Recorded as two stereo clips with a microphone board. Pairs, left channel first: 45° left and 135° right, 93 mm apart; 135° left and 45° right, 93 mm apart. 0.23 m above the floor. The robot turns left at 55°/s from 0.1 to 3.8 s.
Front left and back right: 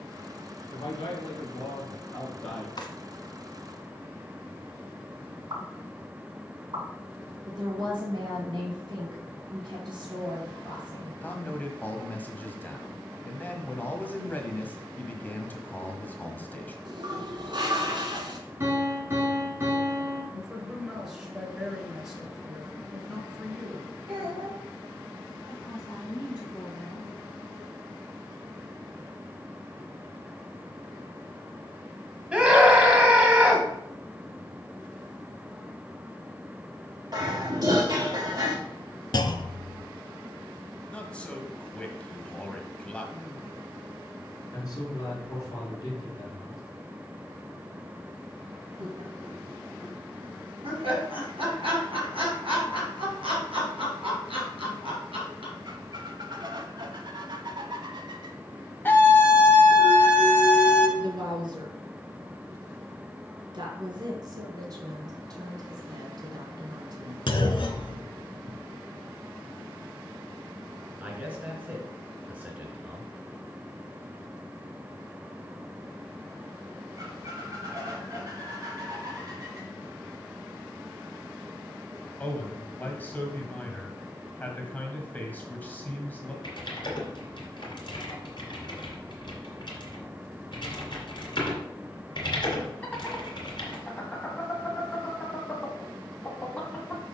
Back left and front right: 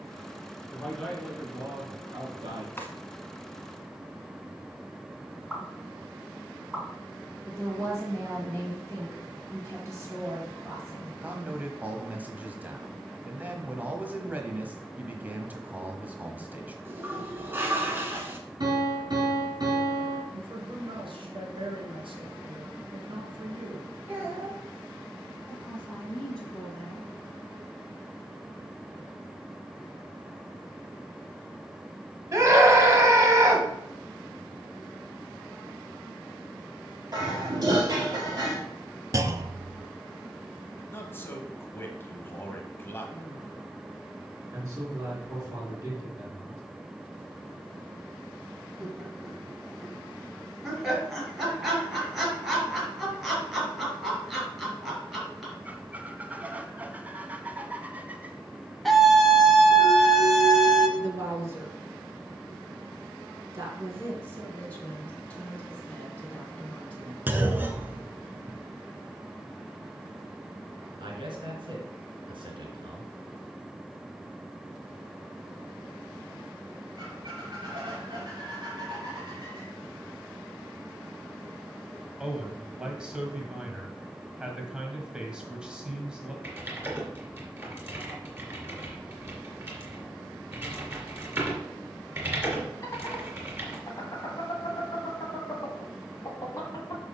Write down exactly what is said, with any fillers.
If I try to let the dog outside. If there was a man named Fink who kept a store at the crossing. Tom noted all the messages down, and then when all was in readiness, he began to call his home station. But for whom else should I bury myself here, if not for you? Because I need to go there. Not so quick, you horrid glutton. I'm so glad poor Father did get that The Wowzer. That was it, Sir Richmond turned his head to Doctor Martin. I guess that's it, assented Tom. Owen, like Sobey Minor, had the kind of face which seems like...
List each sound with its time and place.
0.7 s a man speaking: 65° left, 2.5 m; by 2.7 s 40° right, 2.5 m
2.8 s a drawer: 75° left, 1.0 m; by 2.9 s 65° left, 1.0 m
5.5 s a pop: 135° right, 2 m
7.5 s a woman speaking: 100° right, 4 m
11.2 s a man speaking: 5° left, 1.2 m
16.9 s a toilet flushing: 110° right, 1.5 m
18.6 s a piano: 75° right, 3.5 m
20.3 s a man speaking: 55° right, 2 m
24.1 s a child speaking: 115° right, 2.5 m
25.5 s a woman speaking: 55° left, 1.9 m
32.3 s a scream: 65° right, 1.9 m
37.1 s dishes clattering: 90° right, 3 m
39.1 s a clunk: 10° left, 0.6 m
40.9 s a man speaking: 105° left, 1.2 m
44.5 s a man speaking: 15° left, 2.5 m
48.8 s laughter: 130° right, 4 m
55.6 s a squeak: 115° right, 0.8 m
58.9 s a scream: 50° left, 1.1 m
61.0 s a woman speaking: 105° right, 3 m
64.2 s a woman speaking: 155° right, 2.5 m
67.3 s a clunk: 25° left, 0.8 m
71.0 s a man speaking: 65° right, 2.5 m
77.0 s a squeak: 85° right, 3.5 m
82.2 s a man speaking: 20° left, 1.5 m
86.4 s typing on a keyboard: 20° left, 2.5 m
92.8 s laughter: 110° left, 1.4 m